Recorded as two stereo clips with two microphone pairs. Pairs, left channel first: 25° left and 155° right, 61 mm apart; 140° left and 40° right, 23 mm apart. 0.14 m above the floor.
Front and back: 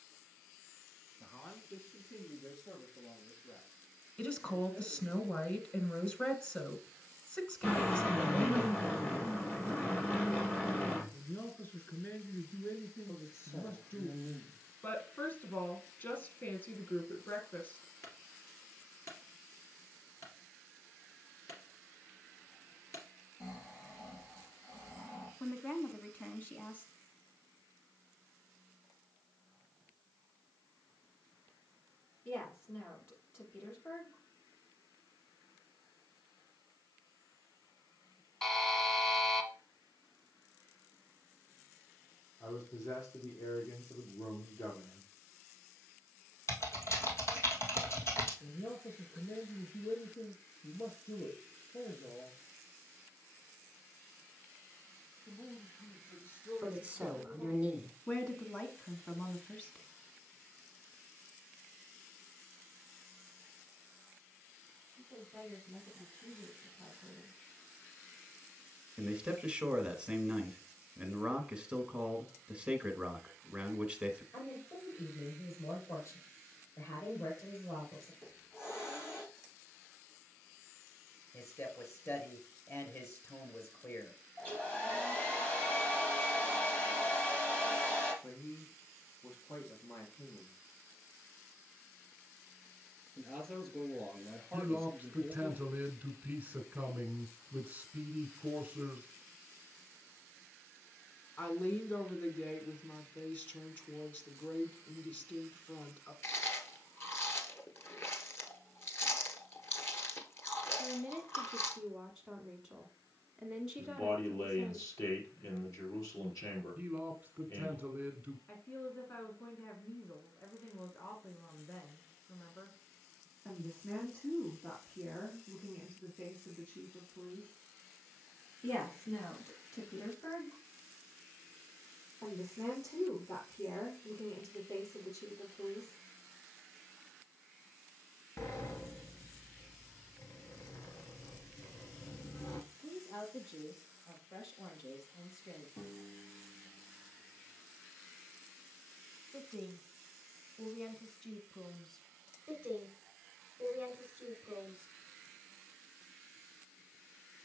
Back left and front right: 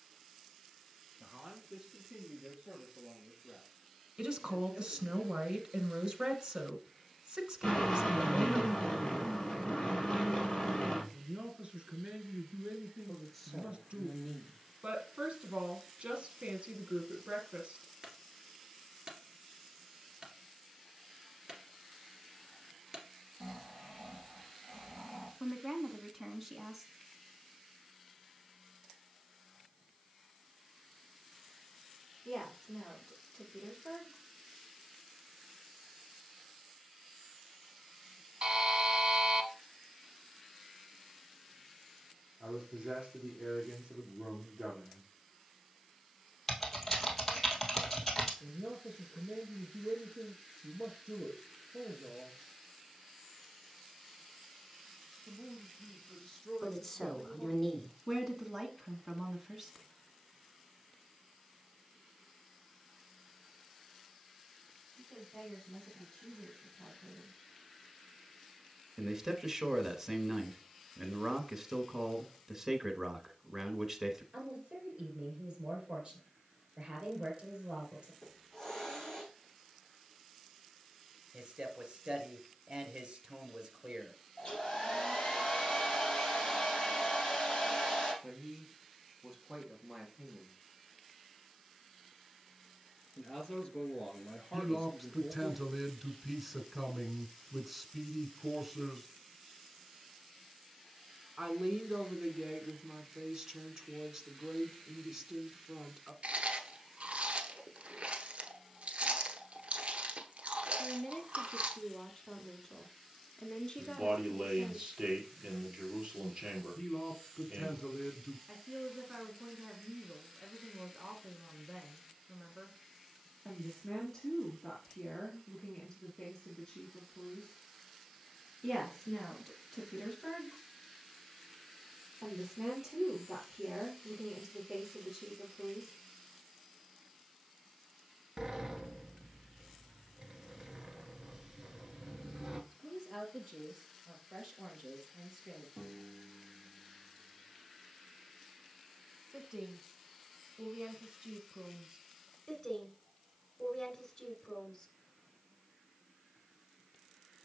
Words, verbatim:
It is called the Snow White and Rose Red soap. Six gallons of water. The officers command you to do anything you must do. But first of all, just fancy the group at breakfast. When the grandmother returned, she asked, Yeah, no, to Petersburg? I was possessed of the arrogance of a grown governor. When the officers command you to do anything, you must do it. That is all. The moon refused to destroy it so on your knee. Where did the light come from on the first day? Those beggars must have been feverish, replied Hurley. And they stepped ashore that same night, and the rock is still called the Sacred Rock, round which they... Th- On the third evening, he was more fortunate, for having worked at his logos. His step was steady, and his tone was clear. But he was quite of my opinion. And as I was going along, my heart he loves the Tantalid to peace a-coming, with speedy coursers. I leaned over the gate with my face turned towards the great indistinct front of... For a minute, the gypsy watched on Rachel, and then she His got... His body lay in state in the Jerusalem chamber. He loves the Tantalid to... I feel as if I was going to have measles. Everything looked awfully wrong then, remember? And this man too, thought Pierre, looking into the face of the chief of police. Yes, no, to Petersburg? And this man too, thought Pierre, looking into the face of the chief of police. Squeeze out the juice of fresh oranges and strain. Fifteen. Oriental stewed prawns. Fifteen. Oriental stewed prawns.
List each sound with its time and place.
1.2 s a man speaking: 60° right, 1.2 m; by 5.2 s 50° left, 5.5 m
4.2 s a woman speaking: 25° right, 1.4 m
7.6 s a drill: 85° left, 3.5 m
11.1 s a man speaking: 25° right, 2 m
13.1 s a woman speaking: 55° left, 3 m
14.8 s a woman speaking: 20° right, 2 m
18.0 s a clunk: 20° left, 2 m
23.4 s snoring: 40° left, 4 m
25.4 s a woman speaking: 40° left, 1.2 m
32.2 s a woman speaking: 70° left, 4.5 m
38.4 s a buzzer: 50° right, 1.3 m
42.4 s a man speaking: 15° left, 2.5 m
46.5 s typing on a keyboard: 60° left, 1.8 m
48.4 s a man speaking: 15° right, 3 m
55.3 s a man speaking: 65° left, 2.5 m
56.6 s a woman speaking: 170° left, 1.4 m
58.1 s a woman speaking: 40° left, 1.5 m
65.0 s a woman speaking: 85° left, 4.5 m
69.0 s a man speaking: 110° right, 1.0 m
74.3 s a woman speaking: straight ahead, 3 m
78.2 s a hiss: 65° left, 4.5 m
81.3 s a man speaking: 5° right, 2 m
84.4 s a hair dryer: 85° left, 4.5 m
88.2 s a man speaking: 35° left, 2 m
93.2 s a man speaking: 105° left, 3 m
94.5 s a man speaking: 140° right, 1.6 m
101.4 s a woman speaking: 5° left, 1.7 m
106.2 s chewing: 15° right, 1.0 m
110.8 s a woman speaking: 135° left, 1.2 m
113.8 s a man speaking: 20° left, 3 m
116.8 s a man speaking: 160° left, 1.6 m
118.5 s a woman speaking: 25° left, 1.4 m
123.5 s a woman speaking: 85° left, 1.8 m
128.6 s a woman speaking: 45° left, 2.5 m
132.2 s a woman speaking: 30° left, 3.5 m
138.4 s a sliding door: 25° left, 1.0 m
142.7 s a woman speaking: 45° left, 3 m
145.8 s a piano: 30° left, 3 m
149.3 s a woman speaking: 55° right, 1.1 m
152.5 s a woman speaking: 170° left, 1.6 m